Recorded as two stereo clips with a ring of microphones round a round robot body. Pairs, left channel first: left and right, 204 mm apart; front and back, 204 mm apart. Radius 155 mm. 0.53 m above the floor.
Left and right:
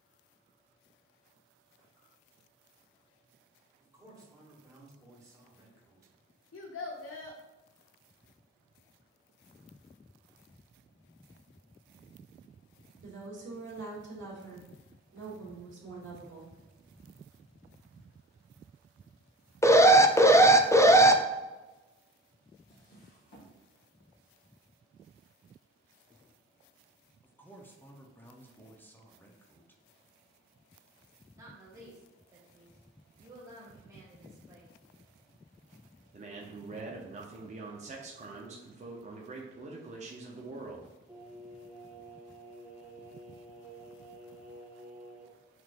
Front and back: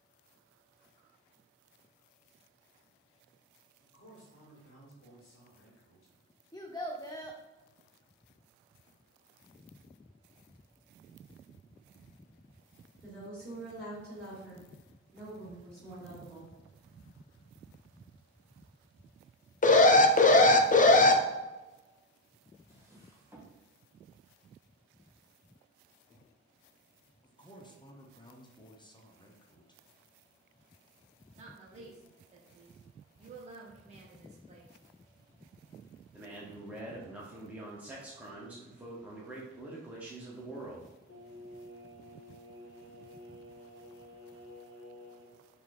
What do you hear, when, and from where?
3.8 s a man speaking: 15° right, 2 m
6.5 s a child speaking: 75° left, 0.6 m
13.0 s a woman speaking: 85° right, 2 m
19.6 s an alarm: 20° left, 0.5 m
22.7 s a drawer: 105° left, 1.6 m
27.2 s a man speaking: 25° left, 0.8 m
31.4 s a woman speaking: 155° right, 0.8 m
36.1 s a man speaking: 100° right, 0.7 m
41.1 s singing: 5° right, 1.2 m